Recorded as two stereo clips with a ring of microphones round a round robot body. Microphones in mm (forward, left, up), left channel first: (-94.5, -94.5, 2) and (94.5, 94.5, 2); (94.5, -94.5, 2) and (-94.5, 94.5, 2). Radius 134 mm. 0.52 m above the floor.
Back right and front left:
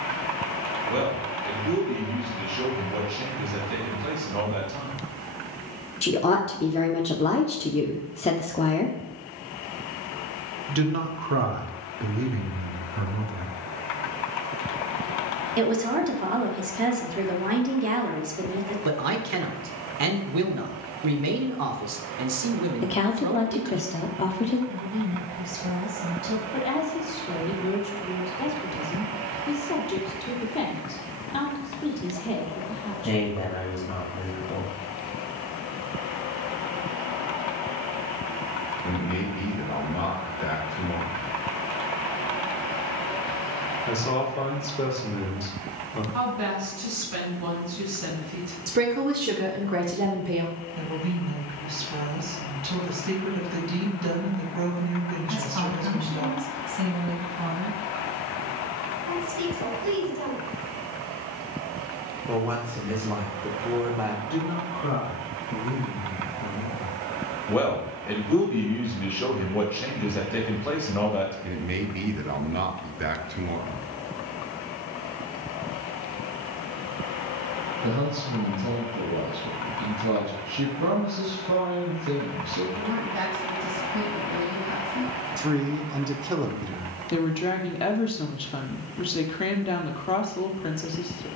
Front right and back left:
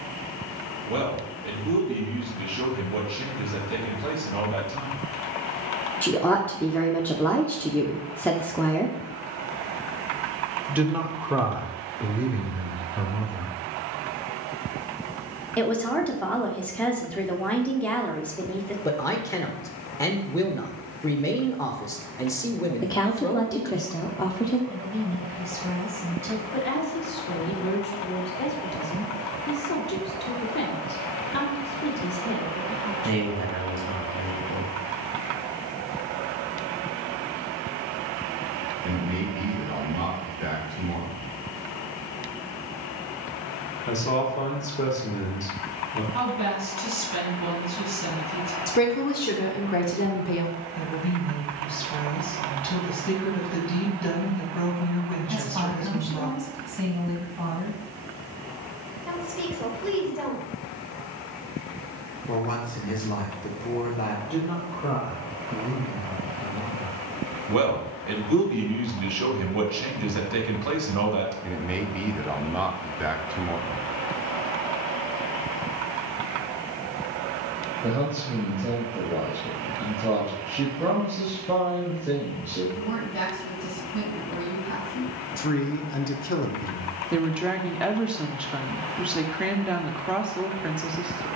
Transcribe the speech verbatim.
Well, it will be used to show him what changes have taken place in all that time. She ought to be very much obliged to you, said the squire. Did not cry, believing in her mother. It was hard to follow his cousin through the winding galleries beneath it. But I cannot, and will not, remain in office and see women... The Count of Monte Cristo offered him... Heavy necklace for us until... But as his sway urged towards despotism, his subjects took offense. Count split his head with the hatchet. Saying that I was not believable. And it may be that I'll not be back tomorrow. I saw fine specimens. How best to spend one's Yosemite time. Sprinkle with sugar and grated lemon peel. There will be no peace for us until the secret of the deed done in the Grosvenor Winchester has been lost. Same old father. Don't speak so, please don't. For once in his life, the poor lad did not cry, believing her mother. Well, it will be amusing to show him what changes have taken place and all that. And it may be that I'll not be back tomorrow. The huntsman thanked the wise woman and thought, she promises fine things. You weren't vexed with disappointment, were you, Watson? Three and a kilometer. They were dragging ever so much honey, which they crammed down the cross little princess's throat.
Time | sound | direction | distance
0.8 | a man speaking | 65° left | 3.5 m
6.0 | a woman speaking | 120° right | 0.7 m
10.7 | a man speaking | 55° left | 1.1 m
15.6 | a woman speaking | 35° left | 1.0 m
18.9 | a man speaking | 30° left | 1.1 m
22.8 | a woman speaking | 105° right | 0.7 m
24.7 | a woman speaking | 55° left | 3.5 m
26.5 | a woman speaking | 80° right | 1.6 m
33.0 | a man speaking | 160° left | 2.5 m
38.8 | a man speaking | 175° left | 2.5 m
43.9 | a man speaking | 85° right | 1.2 m
46.1 | a woman speaking | 70° left | 4 m
48.7 | a woman speaking | straight ahead | 0.9 m
50.8 | a woman speaking | 40° left | 2.5 m
55.3 | a woman speaking | 55° left | 3.5 m
59.1 | a woman speaking | 50° left | 2.5 m
62.3 | a man speaking | 30° right | 1.3 m
64.2 | a man speaking | 110° right | 2.0 m
67.5 | a man speaking | 140° left | 1.9 m
71.4 | a man speaking | 55° left | 0.7 m
77.8 | a man speaking | 55° left | 3 m
82.8 | a woman speaking | 25° left | 3 m
85.4 | a man speaking | 20° right | 0.7 m
87.1 | a woman speaking | 150° right | 0.7 m